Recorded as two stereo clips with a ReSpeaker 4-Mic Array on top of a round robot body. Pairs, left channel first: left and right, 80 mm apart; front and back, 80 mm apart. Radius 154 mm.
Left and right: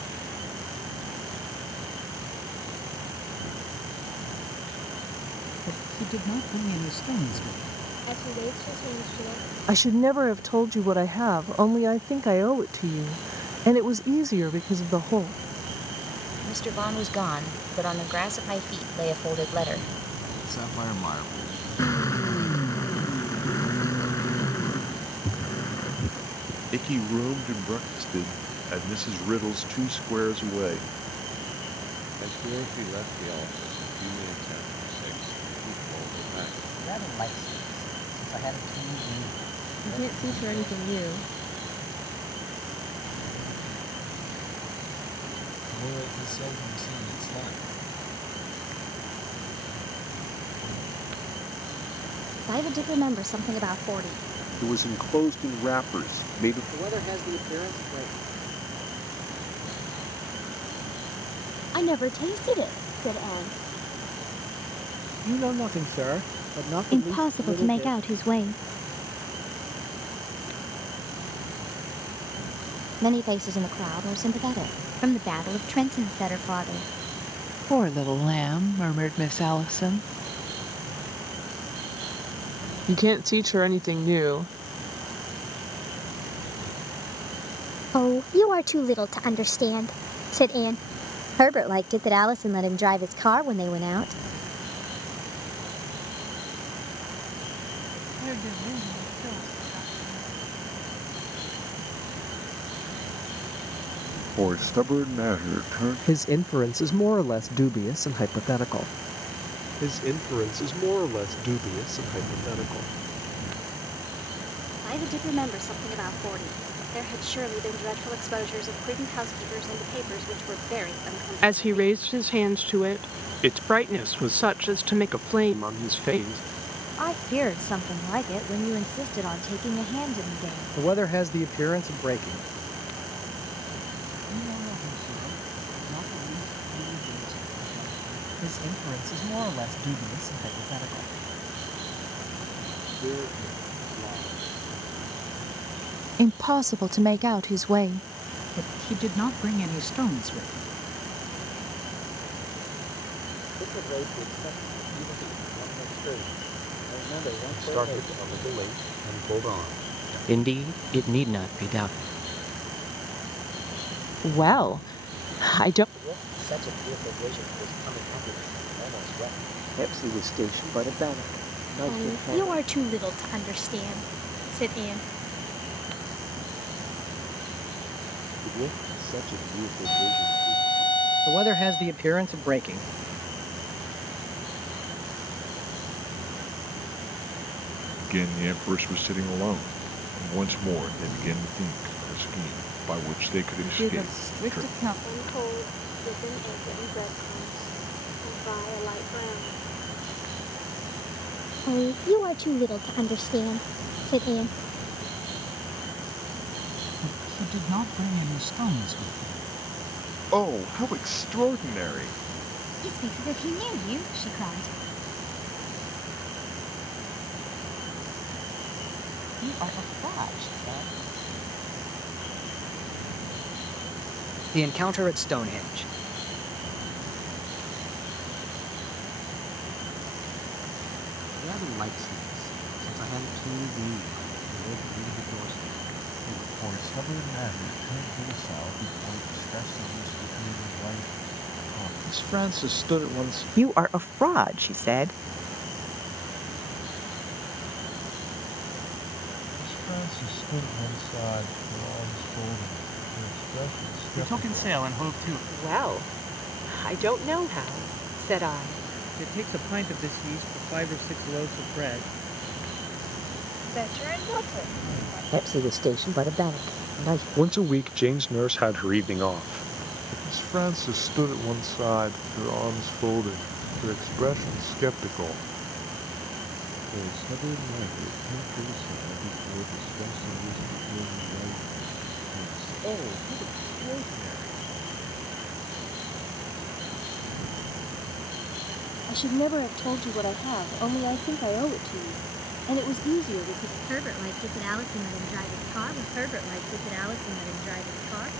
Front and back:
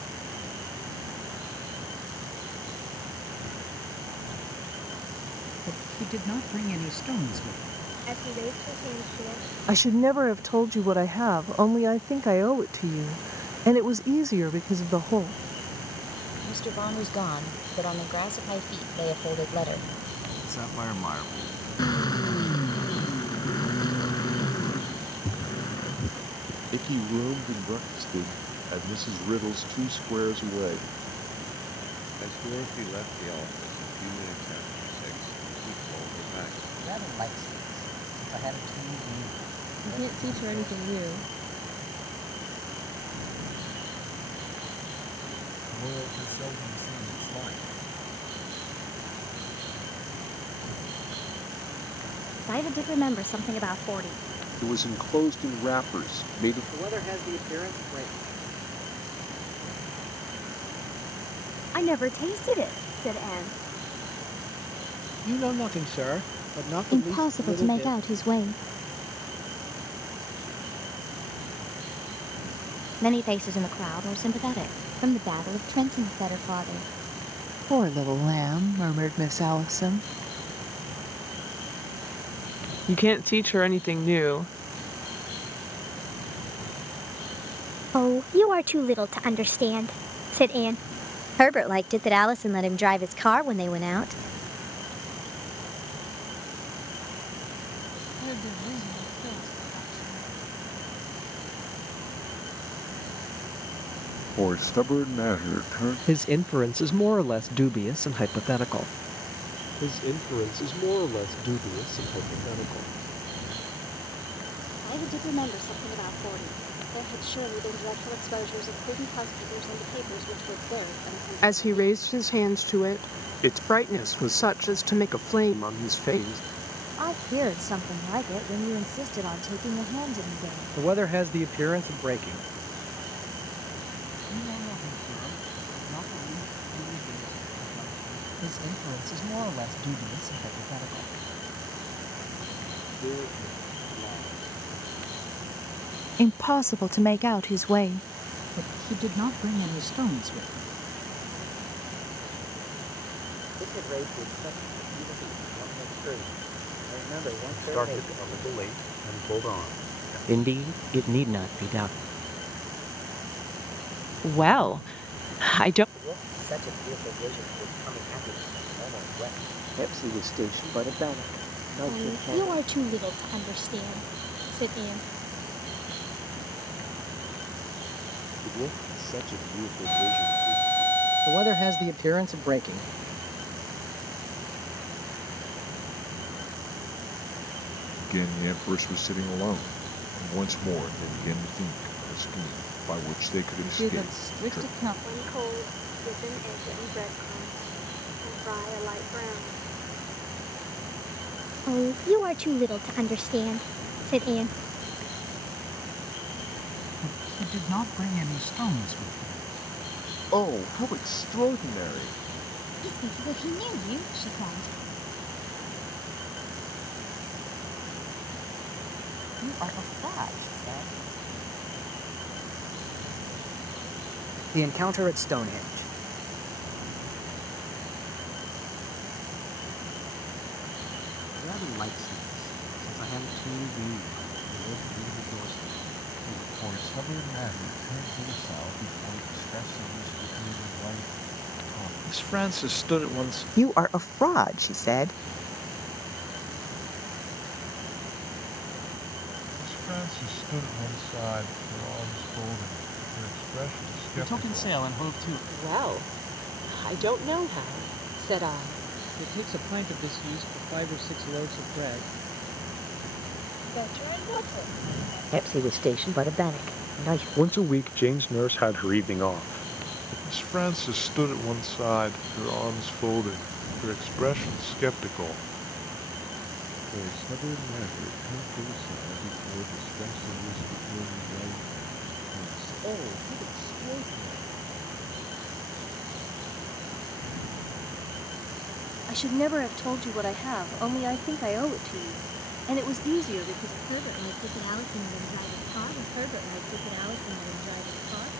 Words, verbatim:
But he did not bring any stones with him. I should never have told you what I have, only I think I owe it to you. And it was easier because of the hole. Mister Vaughn was gone, but on the grass at my feet lay a folded letter. Sapphire Meyer. Icky roomed and breakfasted at Missus Riddle's two squares away. As Dorothy left the office a few minutes after six, he called her back. I rather like space, since I haven't changed anything. You can't teach her anything new. Well, he seldom seems smart. Diva did remember something about forty. It was enclosed in wrappers, made of... The weather has the appearance of rain. I never tasted it, said Anne. You know nothing, sir, but not the Impossible to make bit. out his way. Many faces in the crowd were sympathetic. From the Battle of Trenton, said her father. Poor little lamb, murmured Miss Allison. You can't teach her anything new. Oh, you are too little to understand, said Anne. Herbert liked it that Allison let him drive his car when they went out. Their division kills production. Or stubborn matter turned... His inference is more or less dubious and hypothetical. His inference is more or less dubious and hypothetical. Diva did remember something about forty. There had surely been dreadful exposures of prudent housekeepers in the papers which were very uncomfortable. As he raised his hands to it, its brightness was such as to make a flame on his face. I feared something like it when you insisted on taking a hand in the game. The weather has the appearance of breaking. You know nothing, sir. Not the least little bit. His inference is more or less dubious and hypothetical. There it lies. Impossible to make out his way. But he did not bring any stones with him. This would raise the acceptance of even to the experience. I remember one started a little late and pulled on. Indeed, it need not be doubted. Well, I don't... Such a beautiful vision was coming after this, almost wet. Perhaps he was stationed by the banner. Oh, you are too little to understand, said Anne. Such a beautiful vision. The weather has the appearance of breaking. Again, the Empress was sitting alone, and once more they began to think of a scheme by which they could escape. Give a strict account. When cold, dip in egg and breadcrumbs, and fry a light brown. Oh, you are too little to understand, said Anne. He did not bring any stones with him. Oh, how extraordinary! He speaks as if he knew you, she cried. You are a fraud, she said. The encounter at Stonehenge. I rather like snakes, since I had two new and lived near the doorstep. For stubborn matter turned to the south before the stress of this became life. Miss Frances stood at once. You are a fraud, she said. Miss Frances stood at one side for all the folding. Her expression was We took in sail and hove to. Well, I don't know how, said I. It takes a pint of this yeast for five or six loaves of bread. Venture and water. Hepsy was stationed by the bannock. Nice. Once a week, Jane's nurse had her evening off. Miss Frances stood at one side, her arms folded, her expression skeptical. For stubborn matter turned to the side before the stress of which became life. Oh, how extraordinary! I should never have told you what I have, only I think I owe it to you. And it was easier because Herbert liked it that Allison let him drive his car. When Herbert liked it that Allison let him drive his car.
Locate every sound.
5.7 s a woman speaking: 75° left; by 7.8 s 85° left
8.1 s a woman speaking: 110° left
9.7 s a woman speaking: 135° right
16.5 s a woman speaking: straight ahead
20.4 s a man speaking: 55° left
21.8 s a drill: 35° left
26.7 s a man speaking: 170° right
32.2 s a man speaking: 50° right
36.8 s a man speaking: 135° left
39.9 s a woman speaking: 140° left
45.7 s a man speaking: 65° left
52.5 s a woman speaking: 65° right
54.6 s a man speaking: 35° left
56.7 s a man speaking: 120° right
61.7 s a woman speaking: 60° left
65.2 s a man speaking: 75° right
66.9 s a woman speaking: 20° left
73.0 s a woman speaking: 75° right
75.0 s a woman speaking: straight behind
77.7 s a woman speaking: 160° left
82.9 s a woman speaking: 65° right
87.9 s a woman speaking: 120° left
91.4 s a woman speaking: 90° right
98.2 s a woman speaking: 30° right
104.4 s a man speaking: 45° right
106.1 s a man speaking: 70° left
109.8 s a man speaking: straight ahead
114.8 s a woman speaking: 5° right
121.4 s a woman speaking: 25° right
127.0 s a woman speaking: 160° left
130.8 s a man speaking: 125° left
134.3 s a man speaking: 70° right
138.4 s a man speaking: 145° right
143.0 s a man speaking: 30° right
146.2 s a woman speaking: 50° right
148.6 s a woman speaking: 170° left
153.6 s a man speaking: 120° left
157.5 s a man speaking: 60° right
160.3 s a man speaking: 175° left
164.2 s a woman speaking: 75° left
165.9 s a man speaking: 115° right
169.8 s a woman speaking: 135° right
171.9 s a woman speaking: 170° right
178.4 s a man speaking: 90° right
179.8 s a violin: 65° left
181.3 s a man speaking: 160° right
188.0 s a man speaking: 30° right
193.6 s a woman speaking: 140° right
195.0 s a woman speaking: 120° left
201.7 s a woman speaking: 100° left
207.0 s a woman speaking: 75° right
210.3 s a man speaking: straight ahead
212.8 s a woman speaking: 10° left
219.4 s a woman speaking: 125° right
224.5 s a man speaking: 170° right
231.3 s a man speaking: 45° right
236.6 s a man speaking: 45° left
242.1 s a man speaking: 90° right
243.6 s a woman speaking: 35° right
249.6 s a man speaking: 95° left
254.2 s a man speaking: 25° right
255.5 s a woman speaking: 155° right
259.2 s a man speaking: 155° right
263.7 s a woman speaking: 5° left
265.3 s a woman speaking: 110° right
267.4 s a man speaking: 25° right
270.2 s a man speaking: 80° right
276.9 s a man speaking: 90° right
282.8 s a man speaking: 160° right
289.1 s a woman speaking: 85° left
293.9 s a woman speaking: 5° right
296.1 s a woman speaking: 170° right